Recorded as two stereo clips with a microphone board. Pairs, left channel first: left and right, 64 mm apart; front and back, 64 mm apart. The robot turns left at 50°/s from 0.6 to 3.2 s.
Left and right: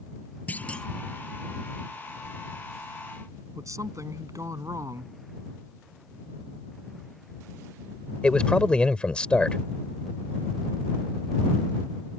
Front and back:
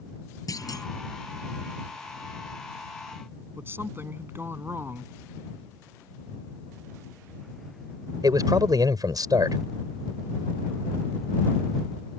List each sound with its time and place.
0.5 s a clunk: 25° left; by 0.9 s 10° left
3.5 s a woman speaking: 125° right
8.2 s a man speaking: 165° left